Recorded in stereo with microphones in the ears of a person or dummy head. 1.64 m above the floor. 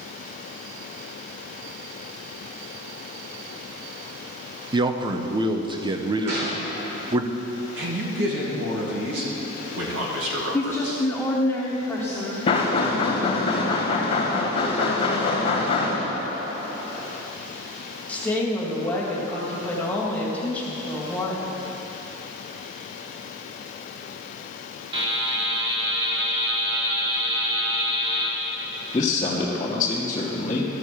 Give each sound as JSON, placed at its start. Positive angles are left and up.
{"t": 4.7, "sound": "a man speaking", "side_deg": -25, "distance_m": 0.7}
{"t": 6.3, "sound": "a gunshot", "side_deg": -70, "distance_m": 3.0}
{"t": 7.8, "sound": "a man speaking", "side_deg": -80, "distance_m": 2.0}
{"t": 10.5, "sound": "a woman speaking", "side_deg": 10, "distance_m": 1.2}
{"t": 12.5, "sound": "knocking", "side_deg": 35, "distance_m": 1.5}
{"t": 18.1, "sound": "a woman speaking", "side_deg": 10, "distance_m": 2.5}
{"t": 24.9, "sound": "a buzzer", "side_deg": -30, "distance_m": 2.0}
{"t": 28.9, "sound": "a man speaking", "side_deg": 25, "distance_m": 1.3}